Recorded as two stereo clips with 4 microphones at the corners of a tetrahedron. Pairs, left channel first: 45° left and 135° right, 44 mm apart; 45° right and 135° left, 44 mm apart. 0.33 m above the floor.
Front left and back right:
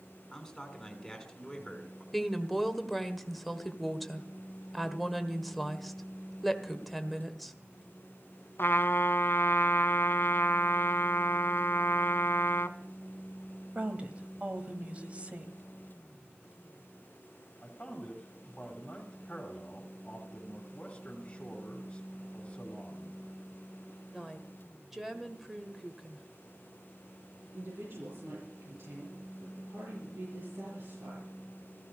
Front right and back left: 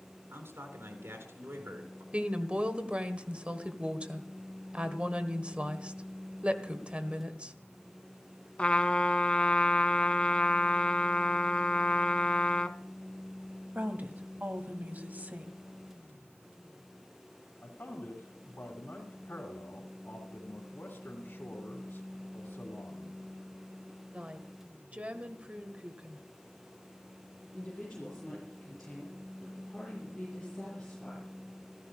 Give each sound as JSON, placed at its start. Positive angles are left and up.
{"t": 0.3, "sound": "a man speaking", "azimuth_deg": 130, "distance_m": 4.0}
{"t": 2.1, "sound": "a woman speaking", "azimuth_deg": 130, "distance_m": 1.4}
{"t": 8.6, "sound": "a trumpet", "azimuth_deg": 20, "distance_m": 0.7}
{"t": 13.8, "sound": "a woman speaking", "azimuth_deg": 175, "distance_m": 1.5}
{"t": 17.6, "sound": "a man speaking", "azimuth_deg": -10, "distance_m": 2.5}
{"t": 24.1, "sound": "a woman speaking", "azimuth_deg": 145, "distance_m": 1.0}
{"t": 27.5, "sound": "a woman speaking", "azimuth_deg": -120, "distance_m": 6.5}